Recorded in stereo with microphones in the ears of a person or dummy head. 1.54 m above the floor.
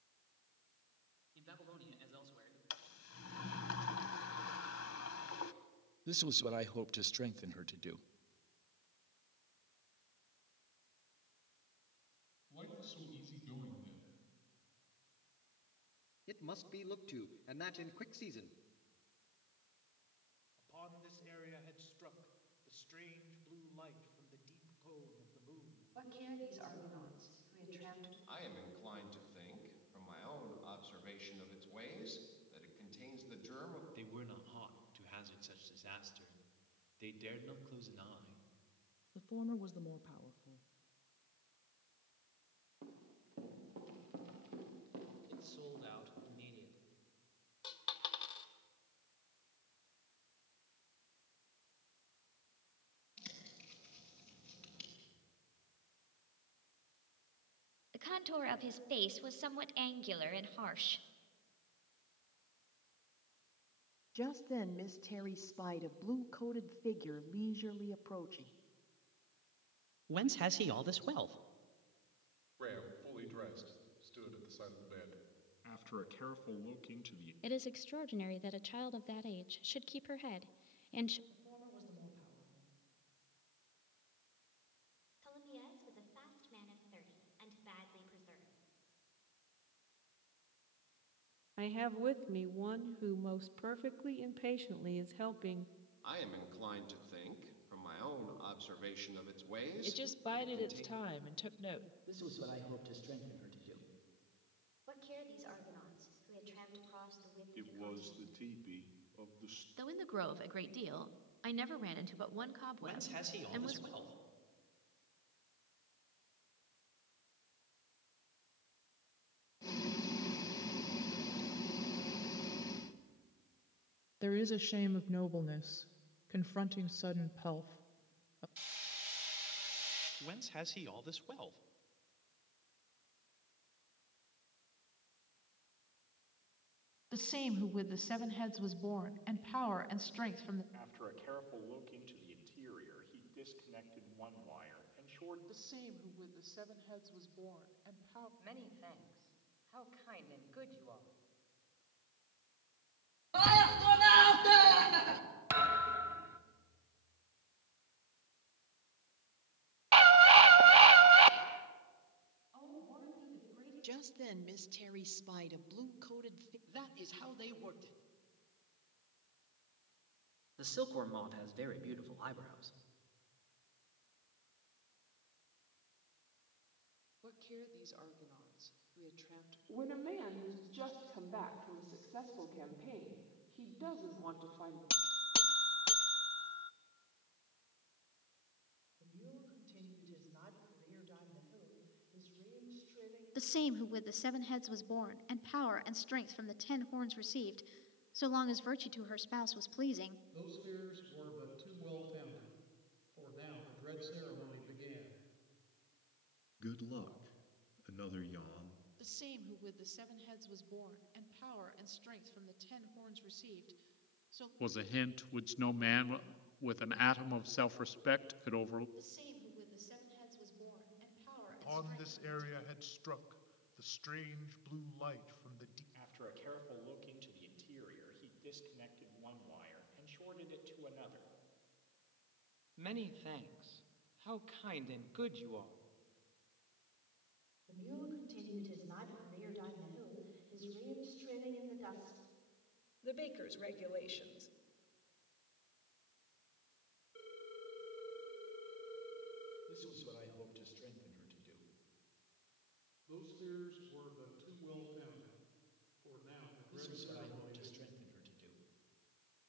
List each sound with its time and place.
1.4 s a man speaking: 80° right, 5 m
2.7 s a sliding door: 85° left, 1.2 m
6.1 s a man speaking: 20° right (ahead or behind), 0.6 m
12.5 s a man speaking: 35° left (ahead or behind), 9.5 m
16.3 s a man speaking: 45° left (ahead or behind), 0.7 m
20.6 s a man speaking: 5° left (ahead or behind), 4 m
25.9 s a woman speaking: 50° right (ahead or behind), 9.5 m
28.3 s a man speaking: 5° left (ahead or behind), 8 m
34.0 s a man speaking: 50° right (ahead or behind), 3.5 m
39.1 s a woman speaking: 75° left (ahead or behind), 0.6 m
42.8 s running footsteps: 55° right (ahead or behind), 7.5 m; by 46.3 s 50° right (ahead or behind), 10 m
45.3 s a man speaking: 65° right (ahead or behind), 4 m
47.6 s a dropped coin: 25° left (ahead or behind), 2 m
53.2 s a bird: 5° left (ahead or behind), 8.5 m
57.9 s a woman speaking: 50° right (ahead or behind), 1.4 m
64.2 s a woman speaking: 15° left (ahead or behind), 0.7 m
70.1 s a man speaking: 65° right (ahead or behind), 0.8 m
72.6 s a man speaking: 55° right (ahead or behind), 5 m
75.6 s a man speaking: 65° left (ahead or behind), 1.9 m
77.4 s a woman speaking: 45° left (ahead or behind), 0.6 m
81.3 s a woman speaking: 45° right (ahead or behind), 6.5 m
85.2 s a woman speaking: 10° left (ahead or behind), 7.5 m
91.6 s a woman speaking: 40° right (ahead or behind), 0.9 m
96.0 s a man speaking: 70° right (ahead or behind), 2.5 m
99.8 s a woman speaking: 30° left (ahead or behind), 1.0 m
102.1 s a man speaking: 80° right, 3 m
104.9 s a woman speaking: 60° right (ahead or behind), 6.5 m
107.5 s a man speaking: 45° right (ahead or behind), 2.5 m
109.8 s a woman speaking: 70° right (ahead or behind), 1.3 m
112.8 s a man speaking: 45° right (ahead or behind), 5 m
119.6 s boiling: 20° left (ahead or behind), 1.3 m
124.2 s a woman speaking: 15° left (ahead or behind), 0.6 m
128.6 s hammering: 5° right (ahead or behind), 9 m
130.2 s a man speaking: centre (ahead or behind), 1.1 m
137.1 s a woman speaking: 5° left (ahead or behind), 1.5 m
140.7 s a man speaking: 45° right (ahead or behind), 3.5 m
145.5 s a woman speaking: 25° right (ahead or behind), 1.8 m
148.4 s a man speaking: 25° right (ahead or behind), 3 m
153.3 s a scream: 55° right (ahead or behind), 3 m
155.5 s a thud: 10° right (ahead or behind), 1.7 m
159.9 s a scream: 30° right (ahead or behind), 1.7 m
162.5 s a woman speaking: 35° right (ahead or behind), 10 m
163.8 s a woman speaking: 55° right (ahead or behind), 1.3 m
166.7 s a man speaking: 20° right (ahead or behind), 3 m
170.6 s a man speaking: 70° right (ahead or behind), 2.5 m
177.2 s a woman speaking: 20° right (ahead or behind), 3.5 m
179.7 s a woman speaking: 35° right (ahead or behind), 2.5 m
184.9 s a buzzer: 25° left (ahead or behind), 0.7 m
189.0 s a woman speaking: 40° right (ahead or behind), 7 m
193.3 s a woman speaking: 65° left (ahead or behind), 0.8 m
200.3 s a man speaking: 30° right (ahead or behind), 8.5 m
206.6 s a man speaking: 65° left (ahead or behind), 2 m
209.0 s a woman speaking: 55° right (ahead or behind), 1.7 m
214.6 s a man speaking: 60° left (ahead or behind), 0.6 m
219.0 s a woman speaking: 70° right (ahead or behind), 6 m
221.5 s a man speaking: 70° left (ahead or behind), 1.1 m
225.9 s a man speaking: 50° right (ahead or behind), 4.5 m
232.8 s a man speaking: 40° right (ahead or behind), 1.8 m
237.7 s a woman speaking: 45° right (ahead or behind), 8.5 m
243.0 s a woman speaking: 40° left (ahead or behind), 3.5 m
247.2 s a ringtone: 10° left (ahead or behind), 9 m
249.7 s a man speaking: 10° left (ahead or behind), 6 m
253.1 s a man speaking: 75° right (ahead or behind), 5 m
256.7 s a man speaking: 40° right (ahead or behind), 6.5 m